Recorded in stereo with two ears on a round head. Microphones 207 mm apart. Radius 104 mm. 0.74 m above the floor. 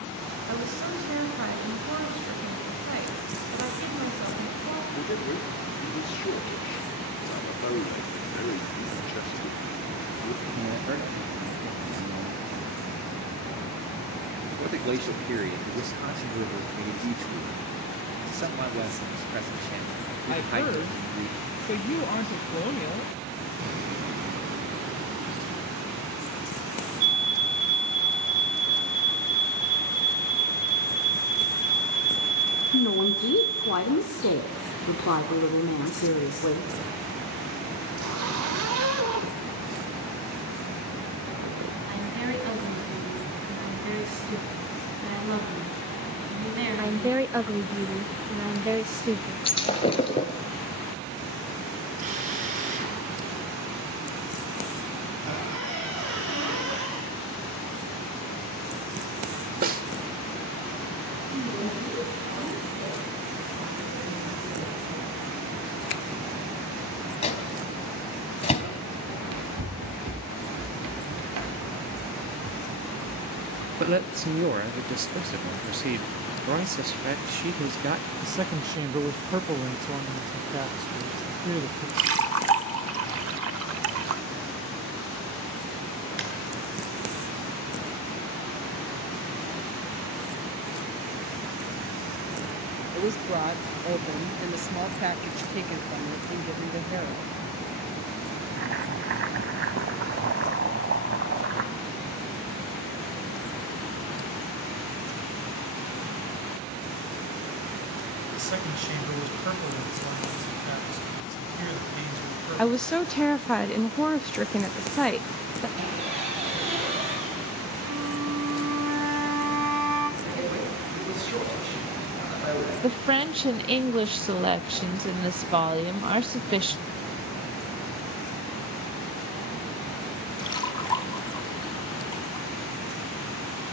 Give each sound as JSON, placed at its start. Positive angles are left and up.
{"t": 0.5, "sound": "a woman speaking", "side_deg": -55, "distance_m": 3.0}
{"t": 4.9, "sound": "a man speaking", "side_deg": 45, "distance_m": 2.0}
{"t": 10.6, "sound": "a man speaking", "side_deg": -50, "distance_m": 1.4}
{"t": 14.4, "sound": "a man speaking", "side_deg": -40, "distance_m": 1.4}
{"t": 20.3, "sound": "a woman speaking", "side_deg": 30, "distance_m": 1.2}
{"t": 23.6, "sound": "an explosion", "side_deg": -45, "distance_m": 4.5}
{"t": 27.0, "sound": "a fire alarm", "side_deg": -70, "distance_m": 4.5}
{"t": 32.7, "sound": "a woman speaking", "side_deg": 65, "distance_m": 2.0}
{"t": 38.0, "sound": "a zipper", "side_deg": -65, "distance_m": 1.8}
{"t": 41.9, "sound": "a woman speaking", "side_deg": -50, "distance_m": 5.5}
{"t": 46.8, "sound": "a woman speaking", "side_deg": -10, "distance_m": 0.6}
{"t": 49.5, "sound": "breaking glass", "side_deg": 25, "distance_m": 3.0}
{"t": 52.0, "sound": "a drill", "side_deg": -30, "distance_m": 6.0}
{"t": 55.3, "sound": "a squeak", "side_deg": -70, "distance_m": 9.0}
{"t": 59.6, "sound": "a snare drum", "side_deg": -35, "distance_m": 1.8}
{"t": 61.3, "sound": "a woman speaking", "side_deg": -30, "distance_m": 9.5}
{"t": 65.9, "sound": "a finger snap", "side_deg": 50, "distance_m": 1.1}
{"t": 67.2, "sound": "a microwave", "side_deg": 25, "distance_m": 4.5}
{"t": 69.1, "sound": "running footsteps", "side_deg": -75, "distance_m": 8.0}
{"t": 73.8, "sound": "a man speaking", "side_deg": -40, "distance_m": 1.0}
{"t": 78.2, "sound": "a man speaking", "side_deg": -15, "distance_m": 0.6}
{"t": 82.0, "sound": "a splash", "side_deg": -60, "distance_m": 0.9}
{"t": 86.2, "sound": "a ringtone", "side_deg": -45, "distance_m": 8.0}
{"t": 92.9, "sound": "a woman speaking", "side_deg": -30, "distance_m": 0.6}
{"t": 98.5, "sound": "boiling", "side_deg": -50, "distance_m": 1.5}
{"t": 108.3, "sound": "a man speaking", "side_deg": -55, "distance_m": 4.0}
{"t": 112.6, "sound": "a woman speaking", "side_deg": 5, "distance_m": 0.6}
{"t": 115.8, "sound": "a squeak", "side_deg": -25, "distance_m": 8.5}
{"t": 117.8, "sound": "a flute", "side_deg": -80, "distance_m": 2.5}
{"t": 120.2, "sound": "a man speaking", "side_deg": -50, "distance_m": 8.5}
{"t": 122.8, "sound": "a woman speaking", "side_deg": -20, "distance_m": 0.6}
{"t": 130.4, "sound": "a splash", "side_deg": 20, "distance_m": 1.3}